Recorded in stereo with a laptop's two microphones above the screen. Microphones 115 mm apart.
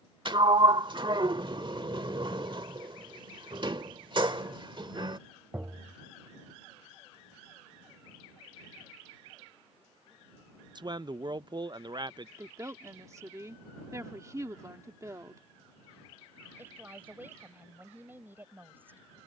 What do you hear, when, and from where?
0.2 s a sliding door: 45° right (ahead or behind)
5.5 s tapping: 15° right (ahead or behind)
10.8 s a man speaking: 40° right (ahead or behind)
12.4 s a woman speaking: 30° right (ahead or behind)
16.6 s a woman speaking: 15° right (ahead or behind)